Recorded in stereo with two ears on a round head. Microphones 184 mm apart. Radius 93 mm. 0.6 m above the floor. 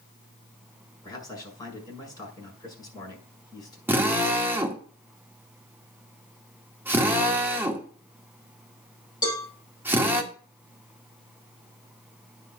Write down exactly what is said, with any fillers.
Perhaps I shall find it in my stocking on Christmas morning. He used to...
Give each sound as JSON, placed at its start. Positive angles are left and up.
{"t": 1.0, "sound": "a man speaking", "side_deg": 20, "distance_m": 7.0}
{"t": 3.9, "sound": "a drill", "side_deg": -10, "distance_m": 1.7}
{"t": 9.2, "sound": "a cowbell", "side_deg": 20, "distance_m": 8.0}